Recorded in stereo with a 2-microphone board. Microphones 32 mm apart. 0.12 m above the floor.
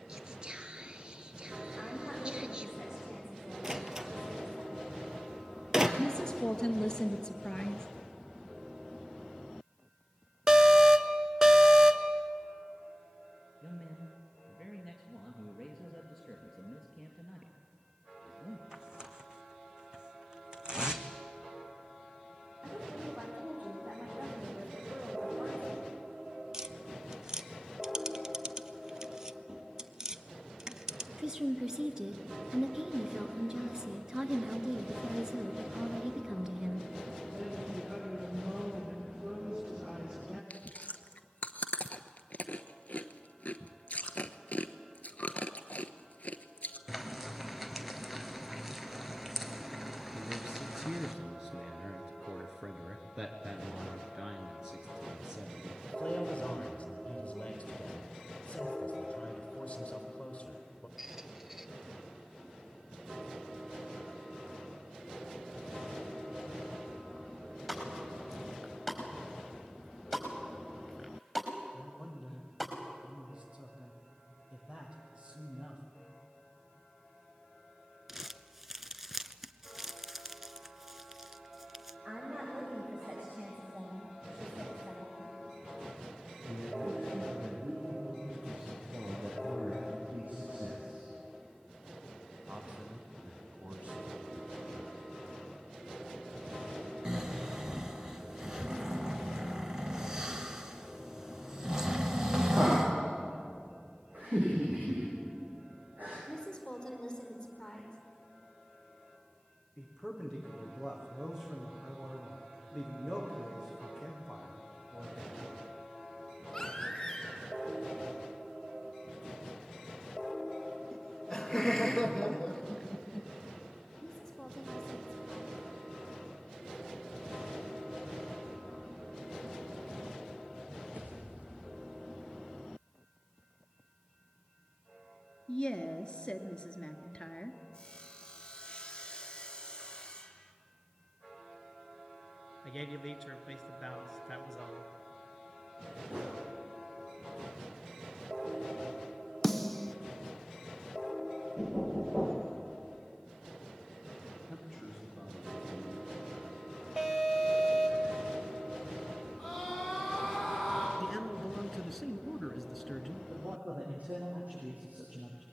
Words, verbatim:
Missus Bolton listened in surprise. Young man, the very next one who raises a disturbance in this camp tonight is Luna. Tristram perceived it, and the pain he felt from jealousy taught him how dear the fairy's love had already become to him. That, that monarch died in sixteen seventy. Flailed his arms and beat his legs together, selflessly trying to force himself closer. I wonder, if that is soon enough. I'm not looking for such chances, Ellen, she said sadly. Missus Bolton listened in surprise. A perpendicular bluff rose from the high water mark, leaving no place for campfire or camp. Missus Bolton listened in surprise. Yes, said Missus McIntyre. I gave you leave to replace the ballast, that was all. The animal belonged to the same order as the sturgeon, but what will the internal attributes of such an object?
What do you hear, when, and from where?
0.1 s whispering: 30° right (ahead or behind), 1.6 m
1.8 s a woman speaking: 25° right (ahead or behind), 9.5 m
3.6 s a door slam: 20° right (ahead or behind), 1.7 m
6.0 s a woman speaking: 25° left (ahead or behind), 2.0 m
10.5 s an alarm: 25° right (ahead or behind), 1.0 m
13.6 s a man speaking: centre (ahead or behind), 2 m
18.7 s tearing paper: 25° right (ahead or behind), 1.4 m
22.6 s a woman speaking: 60° right (ahead or behind), 8.5 m
26.5 s tapping: 25° right (ahead or behind), 0.6 m
31.2 s a woman speaking: 25° right (ahead or behind), 1.6 m
37.3 s a woman speaking: 35° right (ahead or behind), 5 m
40.5 s chewing: 55° left (ahead or behind), 0.9 m
46.9 s frying: 5° right (ahead or behind), 1.4 m
50.1 s a man speaking: 20° right (ahead or behind), 1.6 m
55.9 s a man speaking: 30° left (ahead or behind), 3.5 m
61.0 s a squeak: 10° right (ahead or behind), 1.0 m
67.7 s a pop: 5° right (ahead or behind), 5 m
71.7 s a man speaking: 30° right (ahead or behind), 5 m
78.1 s crumpling: 10° right (ahead or behind), 0.7 m
82.0 s a woman speaking: 35° right (ahead or behind), 9 m
86.5 s a man speaking: 55° right (ahead or behind), 5.5 m
92.5 s a man speaking: 50° right (ahead or behind), 4.5 m
97.0 s snoring: 20° right (ahead or behind), 1.6 m
102.5 s laughter: 75° right (ahead or behind), 7 m
106.3 s a woman speaking: 20° left (ahead or behind), 5 m
109.8 s a man speaking: 20° right (ahead or behind), 6 m
116.5 s a baby crying: 15° left (ahead or behind), 2.5 m
120.9 s laughter: 5° left (ahead or behind), 1.7 m
124.0 s a woman speaking: 10° left (ahead or behind), 5 m
130.9 s a pop: 50° right (ahead or behind), 2.5 m
135.5 s a woman speaking: 35° left (ahead or behind), 1.6 m
137.7 s sawing: 30° left (ahead or behind), 2 m
142.6 s a man speaking: 10° left (ahead or behind), 1.5 m
146.1 s a whoosh: 60° right (ahead or behind), 7 m
149.4 s a snare drum: 10° left (ahead or behind), 0.9 m
151.6 s knocking: 10° right (ahead or behind), 2.5 m
154.5 s a man speaking: 15° right (ahead or behind), 8.5 m
157.0 s an alarm: 20° right (ahead or behind), 3 m
159.4 s a scream: 15° right (ahead or behind), 10 m
161.0 s a man speaking: 5° left (ahead or behind), 1.2 m
163.3 s a man speaking: 55° right (ahead or behind), 5 m